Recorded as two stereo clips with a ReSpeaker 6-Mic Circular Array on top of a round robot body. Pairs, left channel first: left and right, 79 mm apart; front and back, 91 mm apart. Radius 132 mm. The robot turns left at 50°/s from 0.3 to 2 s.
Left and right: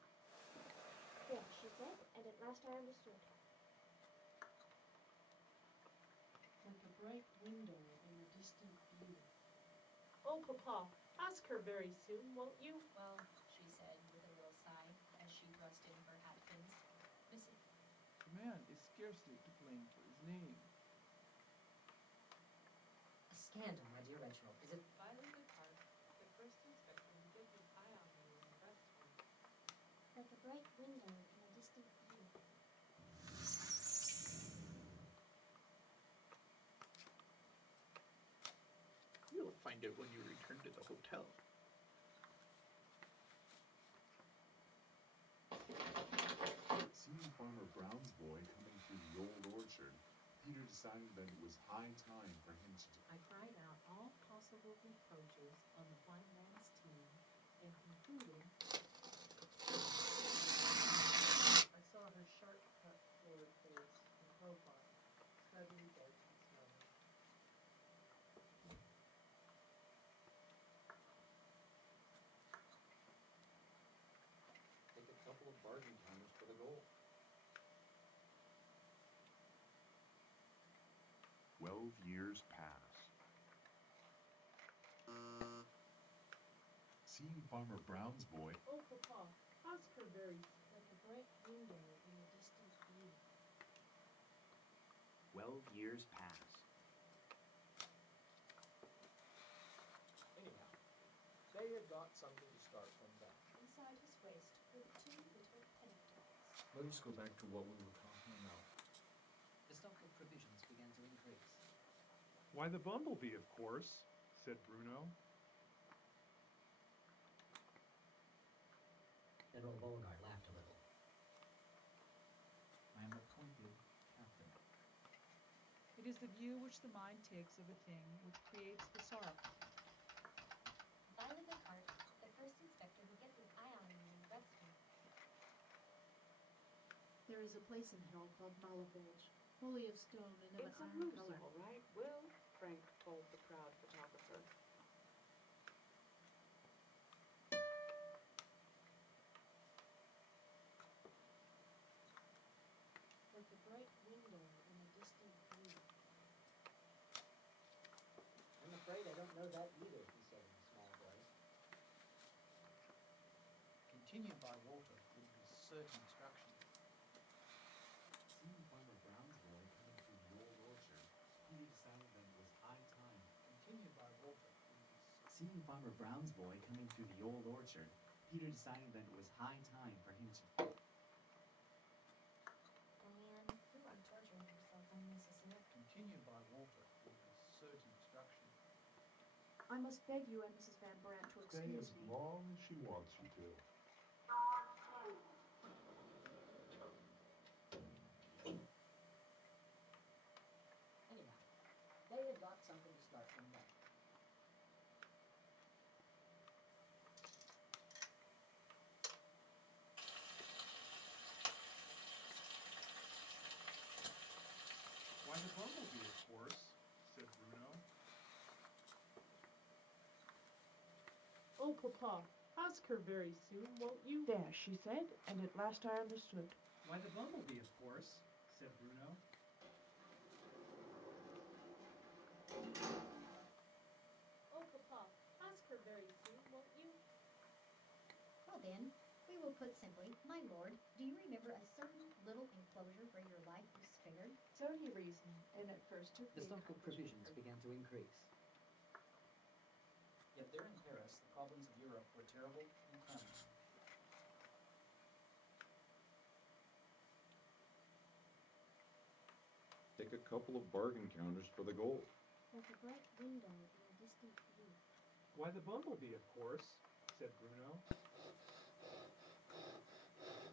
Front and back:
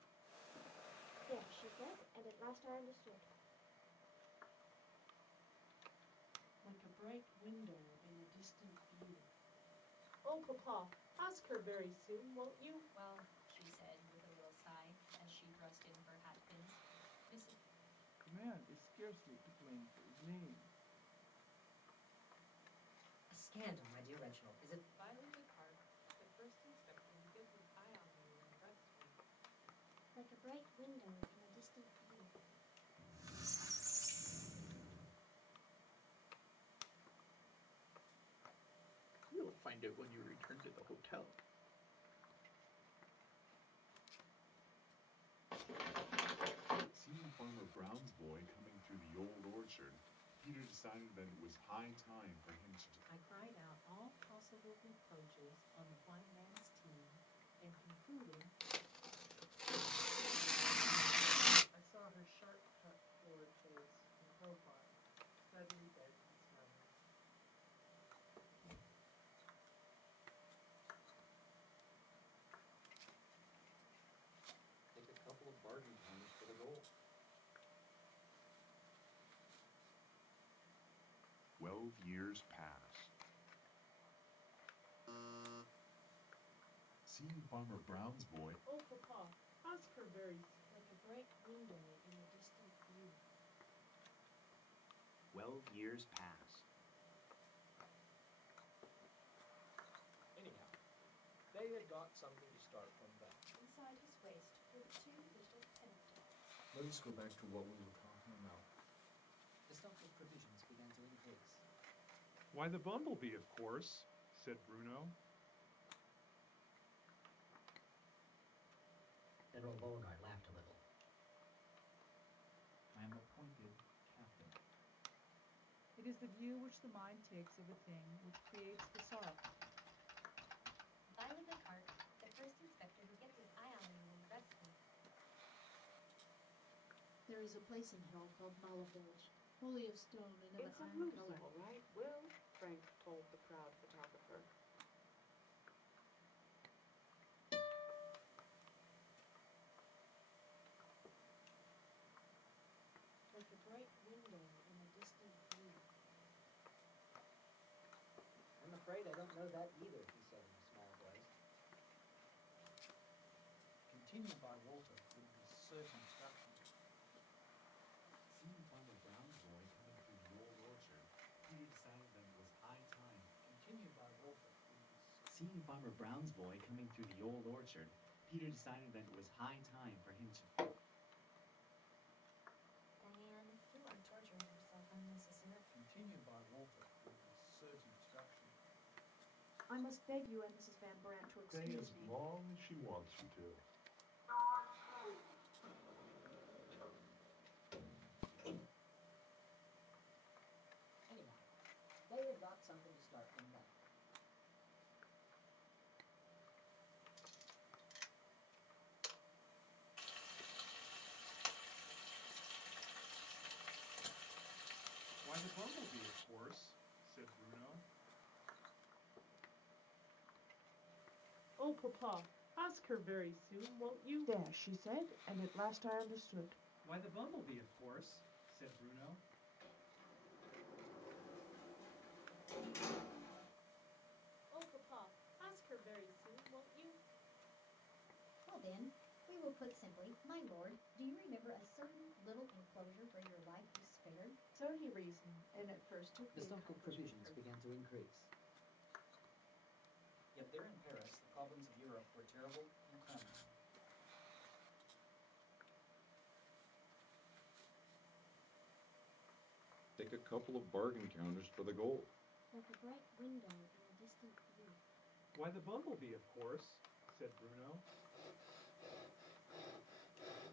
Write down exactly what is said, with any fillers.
There, she said, and at last I understood. Like a bright window in a distant view. Oh, Papa, ask her very soon, won't you? Well, she said with a little sigh, as she thrust in her hat pins. Missus The man is scarcely to blame for his name. A scandal, my dear Reginald, is it? Violet depart. The first inspector will get his eye on you and rest you. Like a bright window in a distant view. You'll find it when you return to the hotel. Seeing Farmer Brown's boy coming through the old orchard, Peter decided that it was high time for him to... I cried out all possible reproaches on the white man's team and concluded... I saw her sharp-cut, florid face in profile, suddenly dead and smelling. Take a couple of bargain counters for the gold. Twelve years pass. Seeing Farmer Brown's boy... Oh, Papa, ask her very soon. Like a bright window in a distant view. Twelve years pass. Anyhow, they had got something to start from then. Inside his waist were the two little penny dolls. Let us go back to what we were talking about. The stock of provisions began to increase. Why, the bumblebee, of course, said Bruno. General Beauregard laughed a little. I am appointed captain. It is the view which the mind takes of a thing which creates the sorrow. Violet Descartes, the first inspector who gets his eye on you and rests you. There is a place in hell called Malebolge, wholly of stone and of it's an iron color. It's a ruse, all right, Will, Frank told the proud photographer. Like a bright window in a distant view. I'm afraid I don't know that either, he said in a small voice. Continued by Walter with his certain instructions. Seeing Farmer Brown's boy coming through the old orchard, Peter decided that it was high time. Continued by Walter with his... Seeing Farmer Brown's boy coming through the old orchard, Peter decided that it was high time for him to... Diane, you are torturing yourself unnecessarily. Continued by Walter with his certain instructions. I must beg you and Missus Van Brandt to excuse Stay me. As long as she wants you to. Anyhow, they had got something to start from then. Why, the bumblebee, of course, said Bruno. Oh, Papa, ask her very soon, won't you? There, she said, and at last I understood. Why, the bumblebee, of course, said Bruno. Oh, Papa, ask her very soon, won't you? Well, then, we will put simply, my lord, do you remember a certain little enclosure where your life was spared? So he reasoned, and at first took the stock of provisions began to increase. Yet there in Paris, the problems of Europe were terrible and clamorous. Take a couple of bargain counters for the gold. Like a bright window in a distant view. Why, the bumblebee, of course, said Bruno.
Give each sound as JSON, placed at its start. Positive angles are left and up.
{"t": 1.3, "sound": "a woman speaking", "azimuth_deg": -85, "distance_m": 1.7}
{"t": 6.6, "sound": "a woman speaking", "azimuth_deg": -95, "distance_m": 2.0}
{"t": 10.2, "sound": "a woman speaking", "azimuth_deg": -170, "distance_m": 1.4}
{"t": 12.9, "sound": "a woman speaking", "azimuth_deg": -100, "distance_m": 2.0}
{"t": 18.3, "sound": "a woman speaking", "azimuth_deg": -160, "distance_m": 0.7}
{"t": 23.3, "sound": "a man speaking", "azimuth_deg": -70, "distance_m": 1.7}
{"t": 24.9, "sound": "a woman speaking", "azimuth_deg": -65, "distance_m": 2.0}
{"t": 30.1, "sound": "a woman speaking", "azimuth_deg": -85, "distance_m": 1.6}
{"t": 33.0, "sound": "a squeak", "azimuth_deg": -125, "distance_m": 0.6}
{"t": 39.3, "sound": "a man speaking", "azimuth_deg": 0, "distance_m": 0.8}
{"t": 45.5, "sound": "a rattle", "azimuth_deg": -90, "distance_m": 1.0}
{"t": 46.9, "sound": "a man speaking", "azimuth_deg": -105, "distance_m": 1.4}
{"t": 53.1, "sound": "a woman speaking", "azimuth_deg": -50, "distance_m": 1.8}
{"t": 58.6, "sound": "tearing paper", "azimuth_deg": -80, "distance_m": 0.5}
{"t": 61.7, "sound": "a woman speaking", "azimuth_deg": -70, "distance_m": 1.7}
{"t": 68.6, "sound": "tearing paper", "azimuth_deg": -75, "distance_m": 1.5}
{"t": 75.0, "sound": "a man speaking", "azimuth_deg": -85, "distance_m": 2.0}
{"t": 81.6, "sound": "a man speaking", "azimuth_deg": 65, "distance_m": 0.6}
{"t": 85.1, "sound": "a buzzer", "azimuth_deg": -140, "distance_m": 0.8}
{"t": 87.1, "sound": "a man speaking", "azimuth_deg": -5, "distance_m": 0.9}
{"t": 88.7, "sound": "a woman speaking", "azimuth_deg": -95, "distance_m": 1.9}
{"t": 90.7, "sound": "a woman speaking", "azimuth_deg": -80, "distance_m": 1.6}
{"t": 95.3, "sound": "a man speaking", "azimuth_deg": 60, "distance_m": 0.7}
{"t": 100.4, "sound": "a man speaking", "azimuth_deg": 65, "distance_m": 0.9}
{"t": 103.6, "sound": "a woman speaking", "azimuth_deg": -70, "distance_m": 2.0}
{"t": 106.7, "sound": "a man speaking", "azimuth_deg": -35, "distance_m": 1.0}
{"t": 109.7, "sound": "a man speaking", "azimuth_deg": 165, "distance_m": 1.1}
{"t": 112.5, "sound": "a man speaking", "azimuth_deg": 115, "distance_m": 0.6}
{"t": 119.5, "sound": "a man speaking", "azimuth_deg": -95, "distance_m": 2.0}
{"t": 122.9, "sound": "a man speaking", "azimuth_deg": -55, "distance_m": 2.5}
{"t": 126.0, "sound": "a woman speaking", "azimuth_deg": 180, "distance_m": 0.7}
{"t": 128.3, "sound": "typing on a keyboard", "azimuth_deg": -125, "distance_m": 1.3}
{"t": 131.1, "sound": "a woman speaking", "azimuth_deg": -100, "distance_m": 2.0}
{"t": 137.3, "sound": "a woman speaking", "azimuth_deg": -35, "distance_m": 1.4}
{"t": 140.6, "sound": "a woman speaking", "azimuth_deg": 40, "distance_m": 1.0}
{"t": 147.5, "sound": "a guitar", "azimuth_deg": 30, "distance_m": 0.6}
{"t": 153.3, "sound": "a woman speaking", "azimuth_deg": -80, "distance_m": 2.0}
{"t": 158.6, "sound": "a man speaking", "azimuth_deg": -80, "distance_m": 2.0}
{"t": 163.9, "sound": "a man speaking", "azimuth_deg": -5, "distance_m": 1.0}
{"t": 168.3, "sound": "a man speaking", "azimuth_deg": -95, "distance_m": 1.7}
{"t": 173.4, "sound": "a man speaking", "azimuth_deg": -70, "distance_m": 1.4}
{"t": 175.3, "sound": "a man speaking", "azimuth_deg": -80, "distance_m": 1.2}
{"t": 180.6, "sound": "hammering", "azimuth_deg": -85, "distance_m": 2.0}
{"t": 183.0, "sound": "a woman speaking", "azimuth_deg": -95, "distance_m": 2.0}
{"t": 185.7, "sound": "a man speaking", "azimuth_deg": -20, "distance_m": 1.2}
{"t": 189.7, "sound": "a woman speaking", "azimuth_deg": -125, "distance_m": 1.4}
{"t": 191.5, "sound": "a man speaking", "azimuth_deg": -105, "distance_m": 1.5}
{"t": 194.3, "sound": "a sliding door", "azimuth_deg": -100, "distance_m": 1.6}
{"t": 201.1, "sound": "a man speaking", "azimuth_deg": -50, "distance_m": 1.7}
{"t": 207.2, "sound": "a camera shutter", "azimuth_deg": -95, "distance_m": 1.5}
{"t": 210.0, "sound": "frying", "azimuth_deg": -85, "distance_m": 1.8}
{"t": 215.2, "sound": "a man speaking", "azimuth_deg": 115, "distance_m": 1.3}
{"t": 221.6, "sound": "a woman speaking", "azimuth_deg": -115, "distance_m": 1.0}
{"t": 224.3, "sound": "a woman speaking", "azimuth_deg": -145, "distance_m": 0.7}
{"t": 226.8, "sound": "a man speaking", "azimuth_deg": -60, "distance_m": 2.5}
{"t": 229.6, "sound": "a sliding door", "azimuth_deg": -50, "distance_m": 0.9}
{"t": 234.5, "sound": "a woman speaking", "azimuth_deg": -90, "distance_m": 2.0}
{"t": 238.5, "sound": "a woman speaking", "azimuth_deg": -20, "distance_m": 1.2}
{"t": 244.6, "sound": "a woman speaking", "azimuth_deg": -60, "distance_m": 1.8}
{"t": 246.3, "sound": "a man speaking", "azimuth_deg": -20, "distance_m": 0.7}
{"t": 250.3, "sound": "a man speaking", "azimuth_deg": -65, "distance_m": 1.9}
{"t": 253.0, "sound": "writing", "azimuth_deg": -80, "distance_m": 2.0}
{"t": 260.0, "sound": "a man speaking", "azimuth_deg": 115, "distance_m": 0.6}
{"t": 262.5, "sound": "a woman speaking", "azimuth_deg": 140, "distance_m": 1.3}
{"t": 265.4, "sound": "a man speaking", "azimuth_deg": -110, "distance_m": 0.9}
{"t": 267.9, "sound": "breathing", "azimuth_deg": -55, "distance_m": 2.0}